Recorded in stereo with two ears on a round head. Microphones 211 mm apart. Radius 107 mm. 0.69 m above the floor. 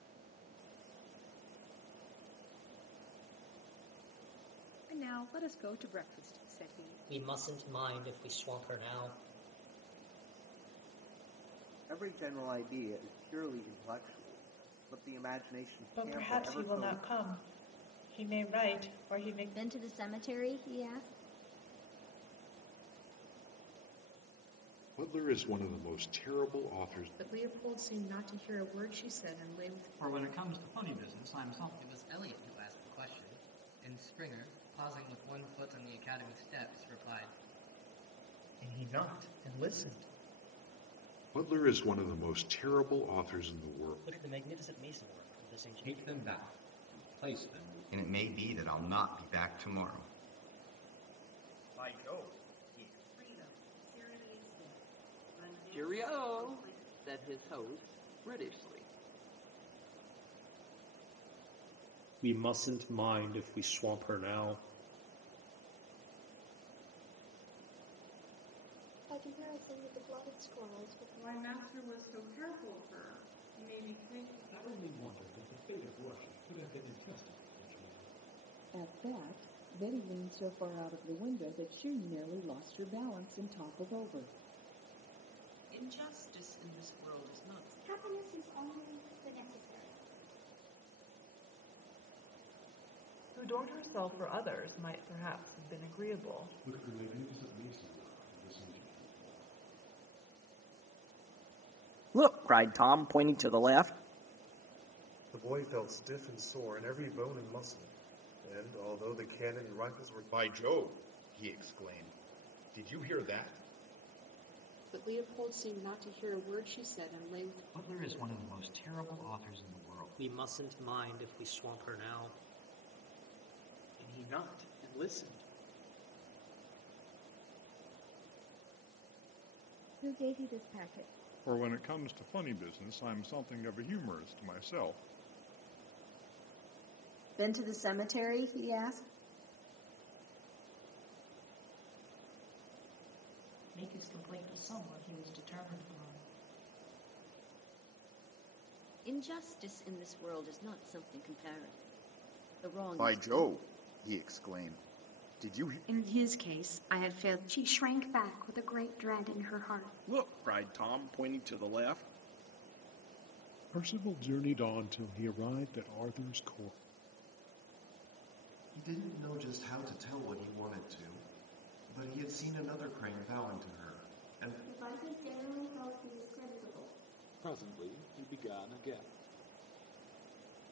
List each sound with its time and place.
4.9 s a woman speaking: 40° left (ahead or behind), 1.0 m
7.1 s a man speaking: 25° right (ahead or behind), 2.5 m
11.9 s a man speaking: 15° right (ahead or behind), 1.1 m
16.0 s a woman speaking: 30° left (ahead or behind), 2.5 m
19.6 s a woman speaking: 5° left (ahead or behind), 1.4 m
25.0 s a man speaking: 40° left (ahead or behind), 1.8 m
27.2 s a woman speaking: 50° right (ahead or behind), 3.5 m
30.0 s a man speaking: 75° right (ahead or behind), 4.5 m
31.8 s a man speaking: 45° right (ahead or behind), 4 m
38.6 s a man speaking: 40° right (ahead or behind), 3.5 m
41.3 s a man speaking: 60° left (ahead or behind), 1.6 m
44.0 s a man speaking: 30° right (ahead or behind), 3.5 m
45.8 s a man speaking: 40° right (ahead or behind), 4.5 m
47.9 s a man speaking: 80° right, 2.5 m
51.8 s a man speaking: 10° left (ahead or behind), 3.5 m
53.2 s a woman speaking: 10° left (ahead or behind), 9.5 m
55.7 s a woman speaking: 5° right (ahead or behind), 1.3 m
62.2 s a man speaking: 35° right (ahead or behind), 1.1 m
69.1 s a woman speaking: 20° right (ahead or behind), 2 m
71.2 s a woman speaking: 10° left (ahead or behind), 9.5 m
74.5 s a man speaking: 20° left (ahead or behind), 9.5 m
78.7 s a woman speaking: 20° right (ahead or behind), 1.4 m
85.7 s a woman speaking: 75° right (ahead or behind), 3.5 m
87.8 s a woman speaking: 35° right (ahead or behind), 2.5 m
93.4 s a woman speaking: 10° left (ahead or behind), 3 m
96.6 s a man speaking: 25° right (ahead or behind), 6 m
102.1 s a man speaking: 15° right (ahead or behind), 0.6 m
105.3 s a man speaking: 15° right (ahead or behind), 3.5 m
110.3 s a man speaking: 35° right (ahead or behind), 2 m
114.9 s a woman speaking: 25° right (ahead or behind), 2.0 m
117.7 s a man speaking: 5° left (ahead or behind), 4 m
120.2 s a man speaking: 60° right (ahead or behind), 1.4 m
124.0 s a man speaking: 50° left (ahead or behind), 1.8 m
130.0 s a woman speaking: 35° right (ahead or behind), 0.7 m
131.5 s a man speaking: 40° left (ahead or behind), 0.6 m
137.4 s a woman speaking: 15° right (ahead or behind), 1.6 m
143.7 s a woman speaking: 5° left (ahead or behind), 7.5 m
149.1 s a woman speaking: 5° left (ahead or behind), 1.1 m
153.0 s a man speaking: 15° right (ahead or behind), 0.7 m
155.9 s a woman speaking: 55° right (ahead or behind), 1.0 m
157.5 s a woman speaking: 65° left (ahead or behind), 1.6 m
160.1 s a man speaking: 45° right (ahead or behind), 0.9 m
163.7 s a man speaking: 35° left (ahead or behind), 0.7 m
168.8 s a man speaking: 65° right (ahead or behind), 4.5 m
174.7 s a woman speaking: 15° right (ahead or behind), 8 m
177.4 s a man speaking: 25° left (ahead or behind), 1.6 m